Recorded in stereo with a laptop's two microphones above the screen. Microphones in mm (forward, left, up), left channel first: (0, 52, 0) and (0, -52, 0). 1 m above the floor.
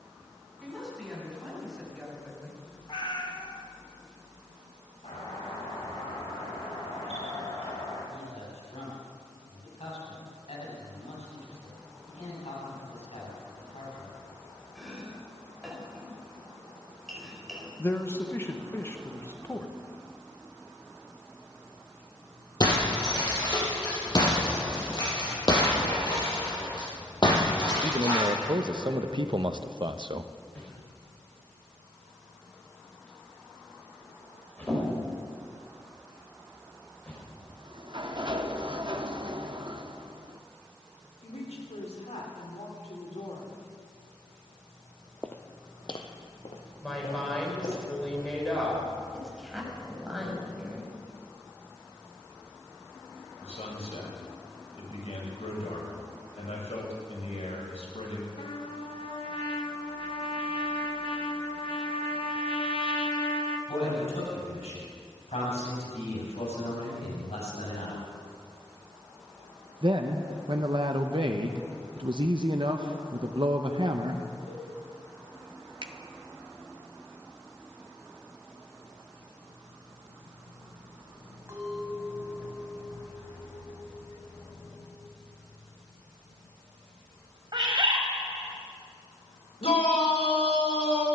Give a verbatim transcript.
"You must be under twenty," said the other quickly. Drunk, the costume, evidence, much useful. He can't talk to the cat at the harbor. There are sufficient fish for the sport. Even in their clothes, some of the people must have thought so. He reached for his hat and walked to the door. My mind is fully made up. It's Captain Line here. The sun set. It began to grow dark, and I felt in the air a spring. Whoever took the ship promises to be a fortnight in less than an hour. Then, when the lad obeyed, it was easy enough with a blow of a hammer.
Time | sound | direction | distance
0.6 | a woman speaking | centre (ahead or behind) | 7.5 m
2.9 | a cat meowing | 50° left (ahead or behind) | 0.9 m
5.0 | a doorbell | 80° left | 7 m
8.1 | a man speaking | 80° left | 7.5 m
14.8 | chopping | 5° left (ahead or behind) | 5 m
17.8 | a man speaking | 25° left (ahead or behind) | 1.0 m
22.6 | breaking glass | 40° left (ahead or behind) | 7.5 m
27.8 | a man speaking | 50° right (ahead or behind) | 0.6 m
30.6 | a whoosh | 15° left (ahead or behind) | 6 m
37.5 | a sliding door | 50° right (ahead or behind) | 0.9 m
41.2 | a woman speaking | 80° left | 3 m
45.2 | footsteps | 10° left (ahead or behind) | 1.1 m
46.8 | a woman speaking | 10° left (ahead or behind) | 5 m
49.1 | a woman speaking | 5° right (ahead or behind) | 5 m
53.4 | a man speaking | 85° left | 4 m
58.4 | a trumpet | 55° left (ahead or behind) | 1.0 m
63.7 | a man speaking | 80° left | 7 m
69.8 | a man speaking | 50° right (ahead or behind) | 0.6 m
74.5 | a cowbell | 80° left | 6 m
75.8 | a finger snap | 55° right (ahead or behind) | 0.7 m
81.5 | a clink | 25° right (ahead or behind) | 3.5 m
87.5 | a bird | 45° right (ahead or behind) | 3 m
89.6 | a shout | 80° left | 4 m